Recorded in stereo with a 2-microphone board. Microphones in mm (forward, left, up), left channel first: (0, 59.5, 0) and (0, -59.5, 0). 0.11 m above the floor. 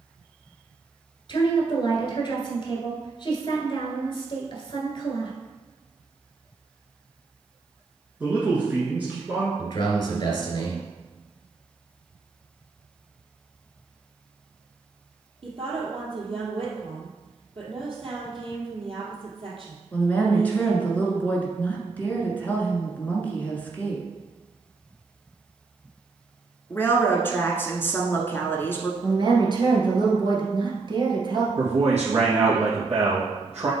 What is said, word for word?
Turning up the light at her dressing table, she sat down in a state of sudden collapse. The little fiends keep on. The drums of destiny. He thought at once of young Whitcomb, but no sound came from the opposite section. When the man returned, the little boy did not dare to tell him that the monkey had escaped. Railroad tracks in some localities were... When the man returned, the little boy did not dare to tell... Her voice rang out like a bell. Try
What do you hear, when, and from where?
1.3 s a woman speaking: 40° left (ahead or behind), 1.6 m
8.2 s a man speaking: 15° right (ahead or behind), 1.6 m
9.6 s a man speaking: 35° left (ahead or behind), 1.9 m
15.4 s a woman speaking: 50° right (ahead or behind), 2.5 m
19.9 s a woman speaking: 15° left (ahead or behind), 1.3 m
26.7 s a woman speaking: 20° left (ahead or behind), 1.1 m
29.0 s a woman speaking: 40° right (ahead or behind), 1.7 m
31.6 s a man speaking: 60° right (ahead or behind), 2.5 m